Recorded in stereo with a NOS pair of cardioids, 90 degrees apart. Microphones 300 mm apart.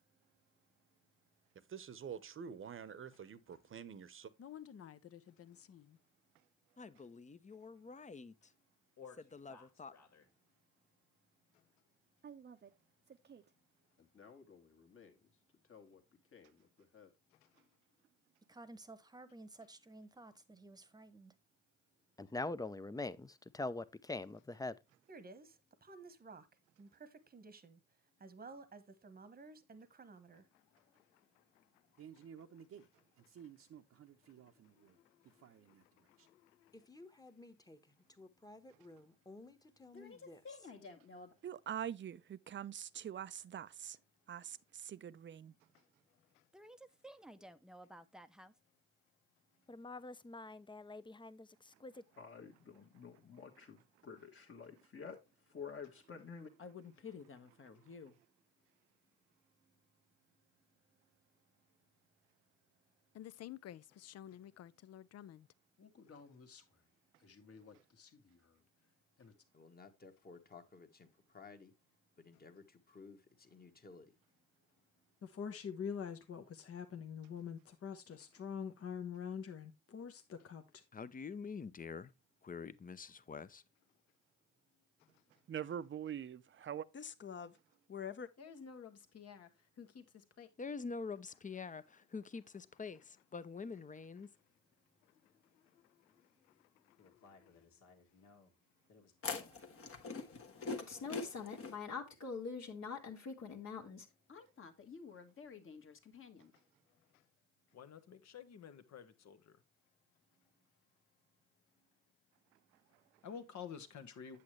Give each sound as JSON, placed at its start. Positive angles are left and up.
{"t": 1.6, "sound": "a man speaking", "azimuth_deg": -45, "distance_m": 0.9}
{"t": 4.4, "sound": "a woman speaking", "azimuth_deg": 50, "distance_m": 0.9}
{"t": 6.8, "sound": "a woman speaking", "azimuth_deg": 25, "distance_m": 0.7}
{"t": 9.0, "sound": "a man speaking", "azimuth_deg": 60, "distance_m": 2.0}
{"t": 12.2, "sound": "a woman speaking", "azimuth_deg": -35, "distance_m": 0.7}
{"t": 14.0, "sound": "a man speaking", "azimuth_deg": 45, "distance_m": 1.8}
{"t": 18.4, "sound": "a woman speaking", "azimuth_deg": -15, "distance_m": 1.1}
{"t": 22.2, "sound": "a man speaking", "azimuth_deg": 10, "distance_m": 0.6}
{"t": 25.1, "sound": "a woman speaking", "azimuth_deg": -30, "distance_m": 1.1}
{"t": 32.0, "sound": "a man speaking", "azimuth_deg": -60, "distance_m": 0.8}
{"t": 36.7, "sound": "a woman speaking", "azimuth_deg": 10, "distance_m": 1.2}
{"t": 39.9, "sound": "a woman speaking", "azimuth_deg": 40, "distance_m": 1.8}
{"t": 41.4, "sound": "a woman speaking", "azimuth_deg": -40, "distance_m": 0.5}
{"t": 46.5, "sound": "a woman speaking", "azimuth_deg": 0, "distance_m": 0.6}
{"t": 49.7, "sound": "a woman speaking", "azimuth_deg": 15, "distance_m": 0.6}
{"t": 52.2, "sound": "a man speaking", "azimuth_deg": 40, "distance_m": 1.6}
{"t": 56.6, "sound": "a woman speaking", "azimuth_deg": 45, "distance_m": 1.2}
{"t": 63.1, "sound": "a woman speaking", "azimuth_deg": 60, "distance_m": 0.5}
{"t": 65.8, "sound": "a man speaking", "azimuth_deg": 50, "distance_m": 1.8}
{"t": 69.5, "sound": "a man speaking", "azimuth_deg": 30, "distance_m": 1.5}
{"t": 75.2, "sound": "a woman speaking", "azimuth_deg": 50, "distance_m": 1.0}
{"t": 80.9, "sound": "a man speaking", "azimuth_deg": 30, "distance_m": 0.7}
{"t": 85.5, "sound": "a man speaking", "azimuth_deg": -40, "distance_m": 0.7}
{"t": 86.9, "sound": "a woman speaking", "azimuth_deg": 40, "distance_m": 1.0}
{"t": 88.4, "sound": "a woman speaking", "azimuth_deg": 55, "distance_m": 1.6}
{"t": 90.6, "sound": "a woman speaking", "azimuth_deg": 25, "distance_m": 0.7}
{"t": 97.0, "sound": "a man speaking", "azimuth_deg": 65, "distance_m": 2.0}
{"t": 99.2, "sound": "chewing", "azimuth_deg": 50, "distance_m": 1.5}
{"t": 100.8, "sound": "a woman speaking", "azimuth_deg": 65, "distance_m": 2.0}
{"t": 104.3, "sound": "a woman speaking", "azimuth_deg": 45, "distance_m": 1.7}
{"t": 107.7, "sound": "a man speaking", "azimuth_deg": 60, "distance_m": 1.2}
{"t": 113.2, "sound": "a man speaking", "azimuth_deg": 70, "distance_m": 1.4}